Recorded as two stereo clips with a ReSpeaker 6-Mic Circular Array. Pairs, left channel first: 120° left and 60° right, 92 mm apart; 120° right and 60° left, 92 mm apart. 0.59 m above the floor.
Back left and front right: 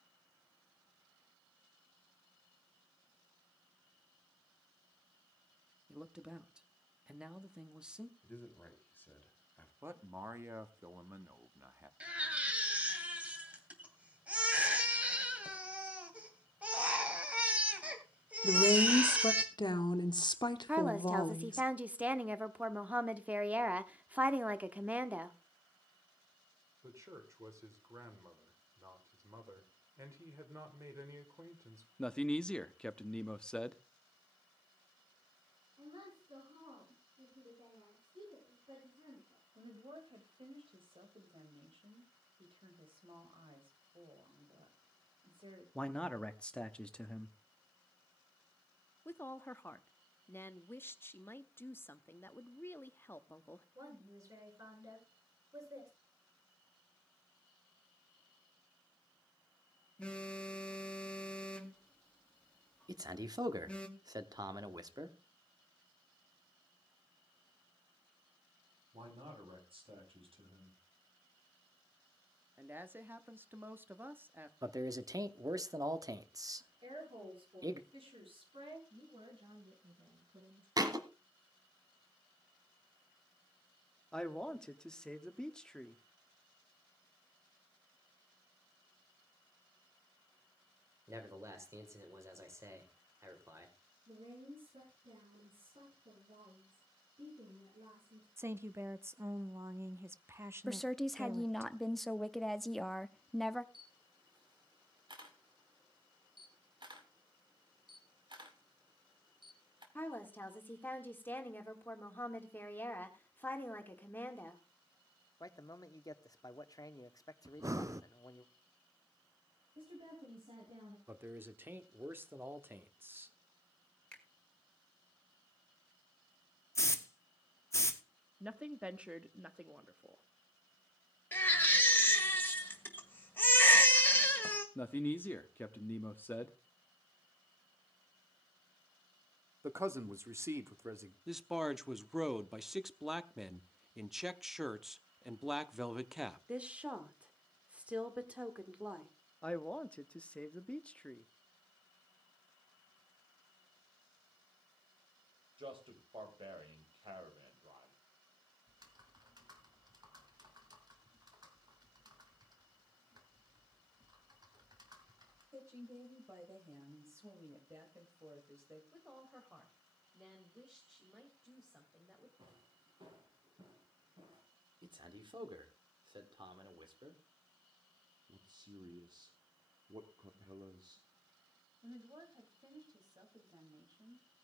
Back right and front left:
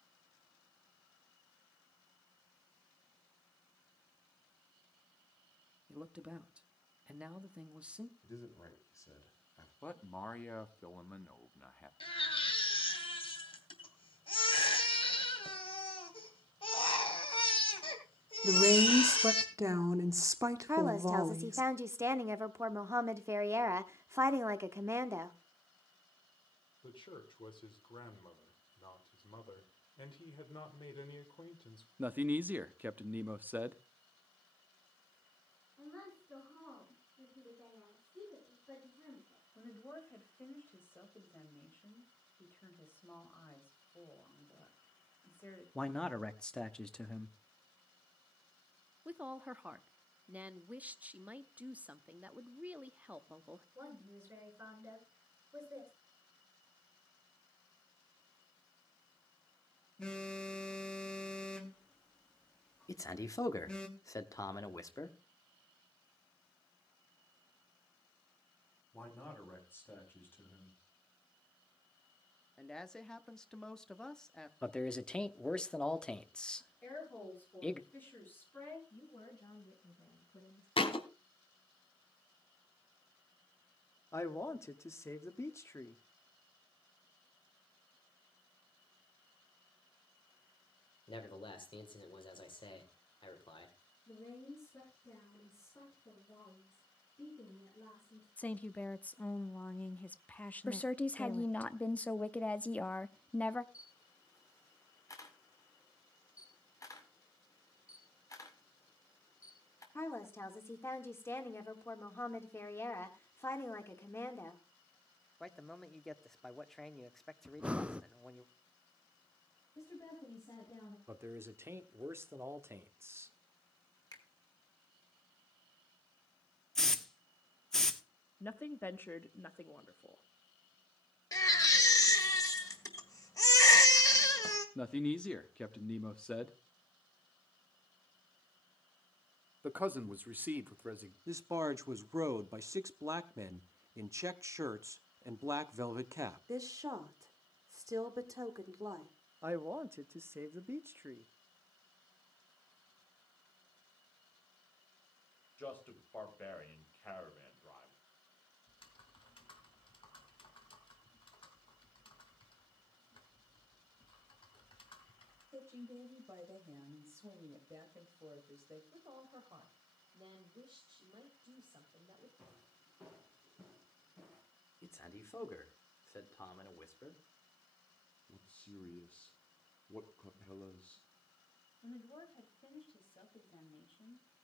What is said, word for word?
He looked about, and now the thing was sink. It isn't right, he said. I've let Marya Philimonovna have... The rain swept down in spiteful Carlos volleys. Tells us he found you standing over poor Mohammed Ferriera, fighting like a commando. The church was his grandmother, not his mother, and he had not made any acquaintance. Nothing easier, Captain Nemo said. I must go home, repeated Diana, stupidly but determinedly. When the dwarf had finished his self-examination, he turned his small eyes full on Buck. Why not erect statues to him? With all her heart, Nan wished she might do something that would really help Uncle. One he was very fond of was this. It's Andy Foger, said Tom in a whisper. Why not erect statues to him? And as it happens to most of us... After but there is a taint worse than all taints. Air holes for Ig- Fisher's spray. You were John Whitman. I wanted to save the beech tree. Nevertheless, the incident was as I say, I replied. The rain swept down in spiteful volleys, deepening at last. Saint Hubert's own longing, his passionate... For certes, had ye not been so wicked as ye are, never... Carlos tells us he found you standing over poor Mohammed Ferriera, fighting like a commando. Right the moment you get this, by what train you expect to reach Boston, or when you... Mister Bethany sat down. But there is a taint worse than all taints. Nothing ventured, nothing wonderful. Nothing easier, Captain Nemo said. The cousin was received with resignation. This barge was rowed by six black men in checked shirts and black velvet caps. This shot still betokened life. I wanted to save the beech tree. Just a barbarian caravan drive. Catching Davy by the hand and swinging it back and forth as they... With all her heart, Nan wished she might do something that would... It's Andy Foger, said Tom in a whisper. What serious? What capellas? When the dwarf had finished his self-examination,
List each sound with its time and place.
5.9 s a man speaking: 5° left, 0.8 m
8.2 s a man speaking: 170° right, 3 m
9.8 s a man speaking: 70° right, 1.0 m
12.0 s a baby crying: 135° right, 2 m
18.4 s a woman speaking: 105° left, 1.1 m
20.7 s a woman speaking: 10° left, 0.9 m
26.8 s a man speaking: 110° right, 2.5 m
32.0 s a man speaking: 60° left, 0.5 m
35.8 s a woman speaking: 40° right, 8 m
39.5 s a woman speaking: 55° right, 3.5 m
45.8 s a man speaking: 175° left, 0.8 m
49.0 s a woman speaking: 110° left, 0.7 m
53.8 s a woman speaking: 10° right, 7 m
60.0 s a phone buzzing: 175° left, 1.3 m
62.9 s a man speaking: 85° right, 1.1 m
68.9 s a man speaking: 50° right, 5 m
72.6 s a woman speaking: 50° right, 0.8 m
74.6 s a man speaking: 45° right, 0.9 m
76.8 s a woman speaking: 50° right, 7.5 m
78.9 s a woman speaking: 80° right, 6 m
80.8 s a thud: 105° right, 1.3 m
84.1 s a man speaking: 160° right, 1.1 m
91.1 s a man speaking: 115° right, 2.5 m
94.1 s a woman speaking: 60° right, 8 m
98.4 s a woman speaking: 70° right, 0.7 m
100.7 s a woman speaking: 155° right, 0.6 m
103.7 s a camera shutter: 75° right, 2 m
110.0 s a woman speaking: 175° right, 1.9 m
115.4 s a man speaking: 155° left, 0.9 m
117.5 s breathing: 15° right, 0.6 m
119.8 s a woman speaking: 65° right, 4.5 m
121.1 s a man speaking: 5° left, 1.2 m
124.1 s a finger snap: 165° right, 2 m
126.8 s a hiss: 160° left, 1.1 m
128.4 s a woman speaking: 115° right, 0.8 m
131.3 s a baby crying: 170° right, 1.7 m
134.8 s a man speaking: 170° left, 0.7 m
139.6 s a man speaking: 5° right, 1.0 m
141.3 s a man speaking: 25° left, 0.7 m
146.5 s a woman speaking: 15° left, 1.5 m
149.4 s a man speaking: 60° left, 0.6 m
155.6 s a man speaking: 50° right, 3.5 m
158.7 s typing on a keyboard: 100° right, 2.0 m
165.5 s a woman speaking: straight ahead, 3 m
168.9 s a woman speaking: 20° left, 2.5 m
172.4 s footsteps: 30° right, 7.5 m; by 174.4 s 35° right, 9 m
174.8 s a man speaking: 65° right, 1.9 m
178.3 s a man speaking: 50° right, 1.2 m
181.8 s a woman speaking: 105° right, 3 m